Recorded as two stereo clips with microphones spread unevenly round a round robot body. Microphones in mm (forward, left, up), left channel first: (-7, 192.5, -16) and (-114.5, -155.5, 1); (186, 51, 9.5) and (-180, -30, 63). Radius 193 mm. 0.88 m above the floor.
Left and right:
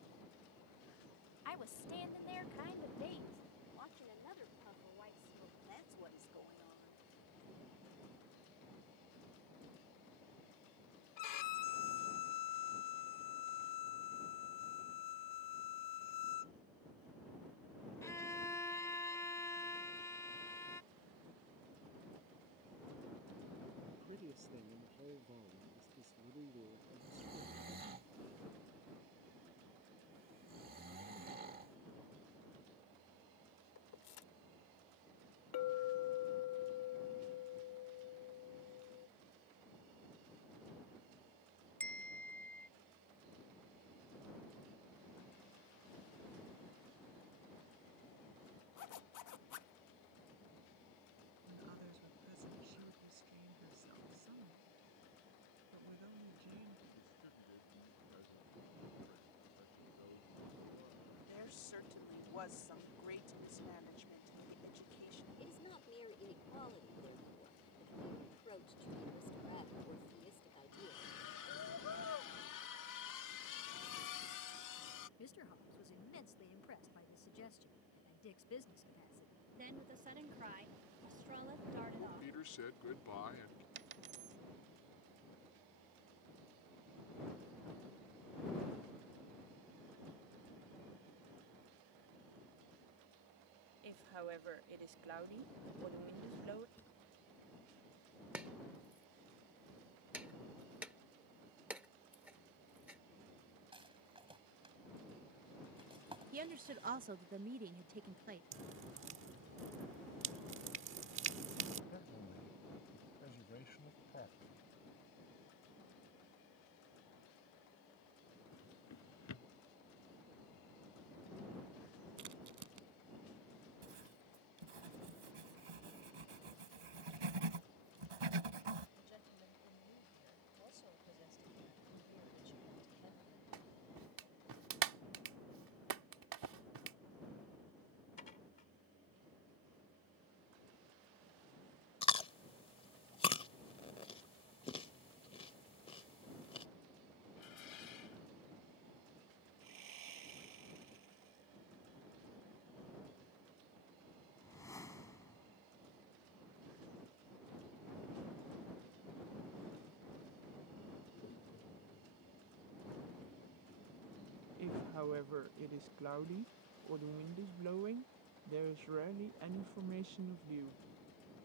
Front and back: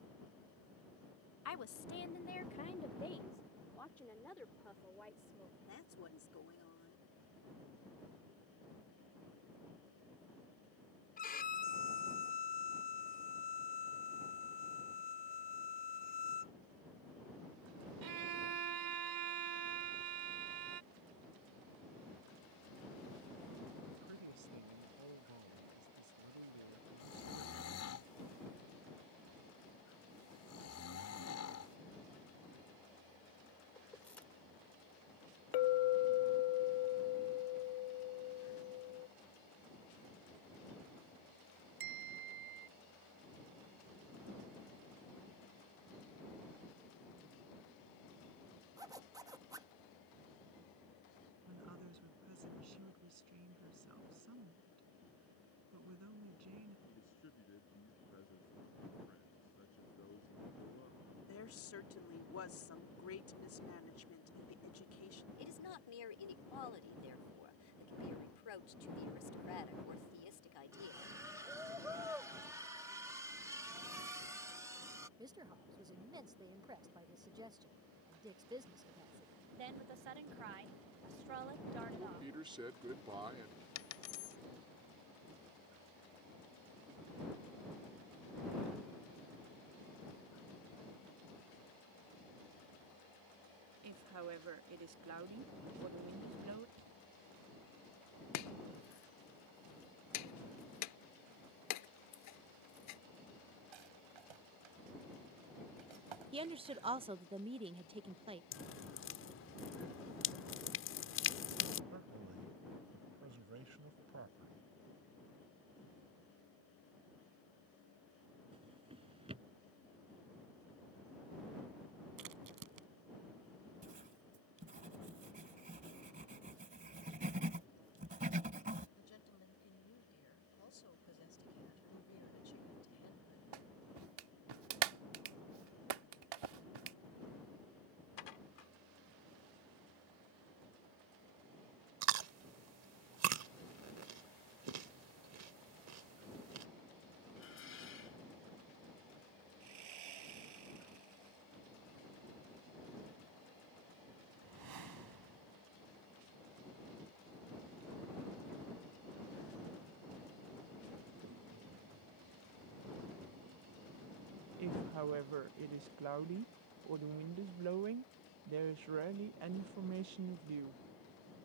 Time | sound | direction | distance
1.4 | a woman speaking | 40° left | ?
5.7 | a woman speaking | 65° left | ?
11.2 | a violin | 80° left | ?
18.0 | a violin | 155° left | ?
23.9 | a man speaking | straight behind | ?
27.0 | snoring | 40° right | ?
33.8 | keys jangling | 100° left | ?
35.5 | a clink | 20° left | ?
41.8 | a bell | 160° left | ?
48.8 | a zipper | 110° left | ?
51.5 | a woman speaking | 115° right | ?
56.9 | a man speaking | 70° left | ?
61.3 | a woman speaking | 60° left | ?
65.4 | a woman speaking | 5° right | ?
70.7 | a splash | 105° left | ?
75.2 | a woman speaking | 110° left | ?
79.5 | a woman speaking | 175° right | ?
82.0 | a man speaking | 110° left | ?
83.8 | a dropped coin | 45° right | ?
93.8 | a woman speaking | 115° right | ?
96.8 | a thud | 160° left | ?
98.3 | chopping | 25° right | ?
103.7 | a rattle | 175° left | ?
106.3 | a woman speaking | 95° right | ?
108.5 | dripping | 45° right | ?
111.9 | a man speaking | 140° left | ?
118.5 | a drawer | 115° left | ?
122.2 | a crack | 125° right | ?
123.8 | writing | 95° right | ?
129.0 | a woman speaking | 65° left | ?
133.5 | a clap | 140° right | ?
138.2 | dishes clattering | straight ahead | ?
142.0 | chewing | 150° left | ?
147.4 | dishes clattering | 70° left | ?
149.6 | sawing | 140° right | ?
154.3 | a whoosh | 155° left | ?
161.0 | a child speaking | 135° left | ?
164.6 | a woman speaking | 140° right | ?